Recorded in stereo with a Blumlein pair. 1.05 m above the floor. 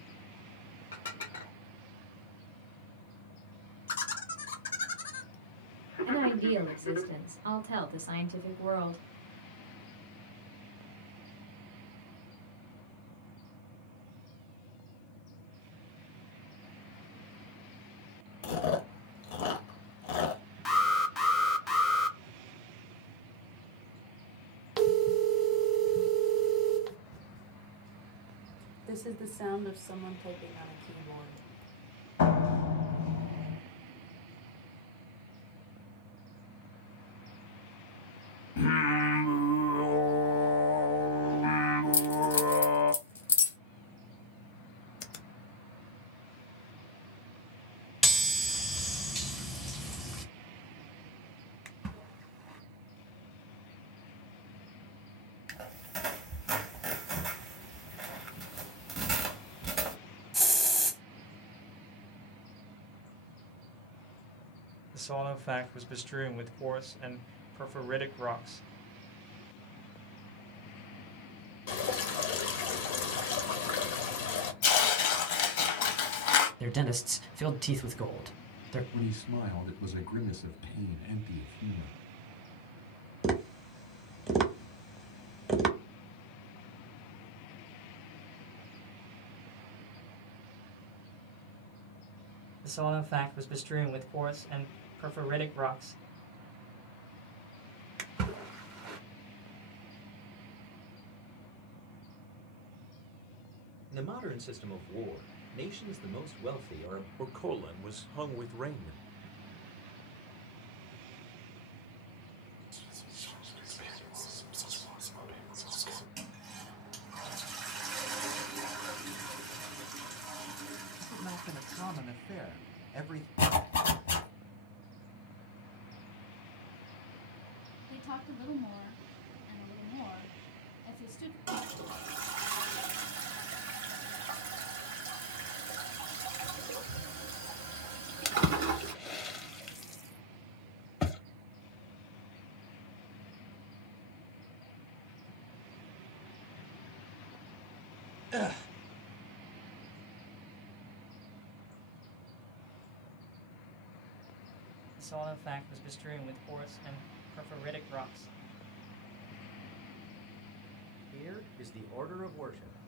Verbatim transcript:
An ideal existence, I'll tell the scientific world. This is the sound of someone typing on a keyboard. The soil, in fact, was bestrewn with quartz and porphyritic rocks. Their dentists filled teeth with gold. Their when he smiled, it was a grimace of pain, empty of humor. The soil, in fact, was bestrewn with quartz and porphyritic rocks. In the modern system of war, nations the most wealthy are or colon was hung with raiment. It's not been a common affair. Every They talked a little more and a little more as they stood. Ugh. The soil, in fact, was bestrewn with quartz and porphyritic rocks. Here is the order of worship.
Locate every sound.
0.9 s dishes clattering: 70° left, 0.6 m
3.9 s laughter: 65° left, 0.6 m
6.1 s a woman speaking: 70° right, 0.5 m
18.4 s chewing: 55° left, 0.5 m
20.6 s an alarm: 15° left, 0.5 m
24.8 s a phone ringing: 15° right, 0.7 m
27.1 s typing on a keyboard: 40° right, 0.7 m
32.2 s a door slam: 60° left, 0.6 m
38.6 s singing: 60° left, 0.6 m
41.9 s keys jangling: 70° left, 0.5 m
45.0 s a finger snap: 40° left, 0.5 m
48.0 s a chime: straight ahead, 0.5 m
51.6 s a splash: 20° right, 0.8 m
55.5 s a squeak: 20° right, 0.7 m
60.3 s a hiss: 5° right, 0.6 m
64.9 s a man speaking: 15° right, 0.7 m
71.7 s dripping: 55° left, 0.5 m
74.6 s tearing paper: 50° left, 0.6 m
76.6 s a man speaking: 20° right, 0.8 m
78.9 s a man speaking: 65° left, 0.7 m
83.2 s tapping: 15° right, 0.7 m
92.6 s a man speaking: 35° right, 0.7 m
98.0 s a splash: 40° right, 0.6 m
103.9 s a man speaking: 35° right, 0.6 m
107.2 s a man speaking: 20° right, 0.5 m
112.7 s whispering: 40° right, 0.7 m
116.2 s a toilet flushing: 25° right, 0.8 m
121.0 s a man speaking: 15° right, 0.7 m
123.4 s a zipper: 70° left, 0.8 m
127.9 s a woman speaking: 60° left, 0.7 m
131.5 s a toilet flushing: 55° right, 0.6 m
138.2 s a splash: 20° left, 0.5 m
148.3 s a gasp: 15° right, 0.7 m
155.0 s a man speaking: 20° right, 0.7 m
161.1 s a man speaking: 15° right, 0.7 m